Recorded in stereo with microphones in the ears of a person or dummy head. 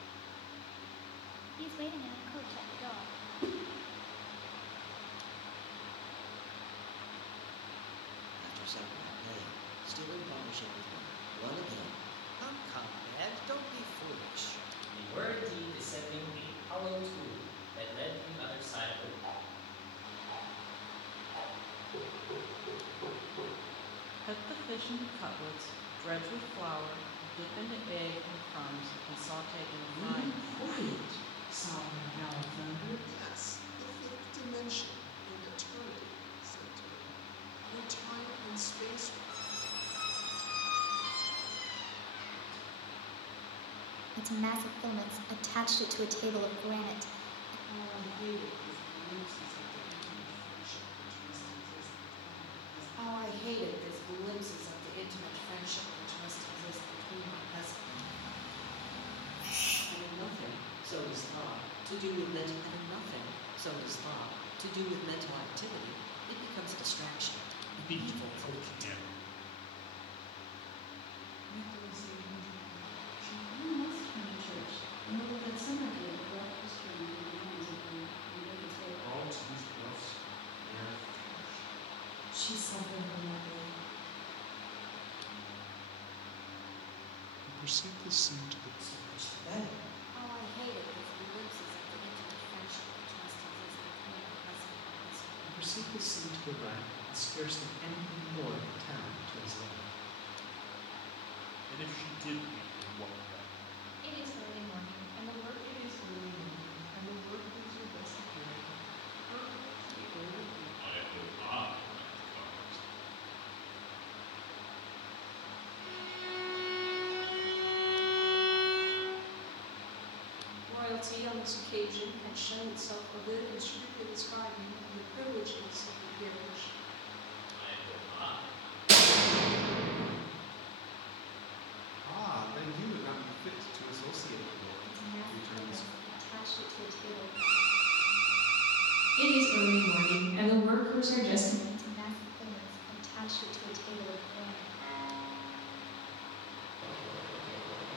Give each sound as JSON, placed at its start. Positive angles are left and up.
{"t": 1.6, "sound": "a woman speaking", "side_deg": 10, "distance_m": 0.6}
{"t": 3.4, "sound": "a whoosh", "side_deg": -10, "distance_m": 0.8}
{"t": 8.4, "sound": "a man speaking", "side_deg": -55, "distance_m": 0.9}
{"t": 12.4, "sound": "a man speaking", "side_deg": -70, "distance_m": 0.7}
{"t": 14.9, "sound": "a man speaking", "side_deg": -10, "distance_m": 3.0}
{"t": 19.2, "sound": "ticking", "side_deg": -35, "distance_m": 3.0}
{"t": 21.9, "sound": "knocking", "side_deg": -55, "distance_m": 3.5}
{"t": 24.2, "sound": "a woman speaking", "side_deg": -10, "distance_m": 0.8}
{"t": 29.9, "sound": "a woman speaking", "side_deg": 15, "distance_m": 1.8}
{"t": 33.1, "sound": "a woman speaking", "side_deg": 80, "distance_m": 1.3}
{"t": 39.3, "sound": "a squeak", "side_deg": 25, "distance_m": 0.8}
{"t": 44.2, "sound": "a woman speaking", "side_deg": -60, "distance_m": 0.6}
{"t": 47.7, "sound": "a woman speaking", "side_deg": 40, "distance_m": 2.5}
{"t": 53.0, "sound": "a woman speaking", "side_deg": -15, "distance_m": 1.5}
{"t": 57.9, "sound": "a running tap", "side_deg": 30, "distance_m": 3.0}
{"t": 59.9, "sound": "a man speaking", "side_deg": -70, "distance_m": 4.0}
{"t": 62.6, "sound": "a man speaking", "side_deg": -75, "distance_m": 1.2}
{"t": 67.9, "sound": "a man speaking", "side_deg": 50, "distance_m": 0.8}
{"t": 71.5, "sound": "a woman speaking", "side_deg": 35, "distance_m": 1.5}
{"t": 73.5, "sound": "a woman speaking", "side_deg": 40, "distance_m": 3.0}
{"t": 79.0, "sound": "a man speaking", "side_deg": -15, "distance_m": 3.5}
{"t": 82.3, "sound": "a woman speaking", "side_deg": 50, "distance_m": 2.5}
{"t": 87.5, "sound": "a man speaking", "side_deg": -45, "distance_m": 0.6}
{"t": 88.8, "sound": "a woman speaking", "side_deg": 35, "distance_m": 3.0}
{"t": 90.1, "sound": "a woman speaking", "side_deg": -20, "distance_m": 0.9}
{"t": 95.4, "sound": "a man speaking", "side_deg": -10, "distance_m": 2.0}
{"t": 101.7, "sound": "a man speaking", "side_deg": 10, "distance_m": 0.8}
{"t": 104.0, "sound": "a woman speaking", "side_deg": -10, "distance_m": 2.5}
{"t": 105.6, "sound": "a woman speaking", "side_deg": -30, "distance_m": 0.8}
{"t": 110.8, "sound": "a man speaking", "side_deg": -50, "distance_m": 4.0}
{"t": 115.8, "sound": "a violin", "side_deg": -70, "distance_m": 3.0}
{"t": 120.7, "sound": "a woman speaking", "side_deg": -55, "distance_m": 1.8}
{"t": 127.6, "sound": "a man speaking", "side_deg": -45, "distance_m": 3.5}
{"t": 128.9, "sound": "a door slam", "side_deg": -40, "distance_m": 1.1}
{"t": 132.0, "sound": "a man speaking", "side_deg": 70, "distance_m": 0.9}
{"t": 134.8, "sound": "a woman speaking", "side_deg": 15, "distance_m": 2.5}
{"t": 137.3, "sound": "an alarm", "side_deg": -30, "distance_m": 0.5}
{"t": 139.2, "sound": "a woman speaking", "side_deg": -85, "distance_m": 4.0}
{"t": 141.7, "sound": "a woman speaking", "side_deg": 25, "distance_m": 1.5}
{"t": 144.8, "sound": "a piano", "side_deg": -10, "distance_m": 1.5}
{"t": 146.8, "sound": "a microwave", "side_deg": -5, "distance_m": 0.8}